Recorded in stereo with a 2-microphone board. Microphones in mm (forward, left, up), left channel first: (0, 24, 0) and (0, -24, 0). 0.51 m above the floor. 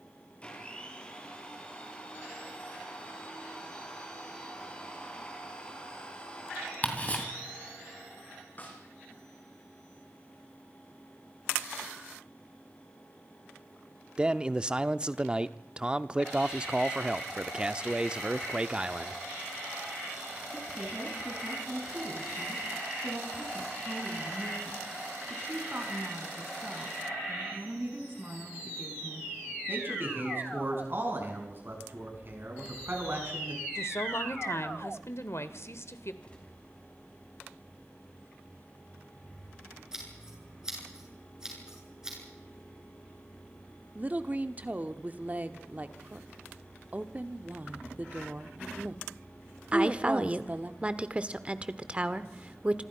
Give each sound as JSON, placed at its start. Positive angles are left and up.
{"t": 0.4, "sound": "a blender", "side_deg": 20, "distance_m": 4.5}
{"t": 6.8, "sound": "ticking", "side_deg": 30, "distance_m": 3.0}
{"t": 8.6, "sound": "a snare drum", "side_deg": 35, "distance_m": 5.0}
{"t": 14.2, "sound": "a man speaking", "side_deg": -20, "distance_m": 0.7}
{"t": 20.5, "sound": "a woman speaking", "side_deg": -50, "distance_m": 5.5}
{"t": 25.3, "sound": "a woman speaking", "side_deg": -45, "distance_m": 5.5}
{"t": 29.7, "sound": "a man speaking", "side_deg": -45, "distance_m": 6.0}
{"t": 33.8, "sound": "a woman speaking", "side_deg": 60, "distance_m": 1.6}
{"t": 36.2, "sound": "a gunshot", "side_deg": 20, "distance_m": 5.0}
{"t": 39.9, "sound": "scissors", "side_deg": -10, "distance_m": 8.0}
{"t": 44.0, "sound": "a woman speaking", "side_deg": -35, "distance_m": 1.2}
{"t": 49.7, "sound": "a woman speaking", "side_deg": -25, "distance_m": 1.2}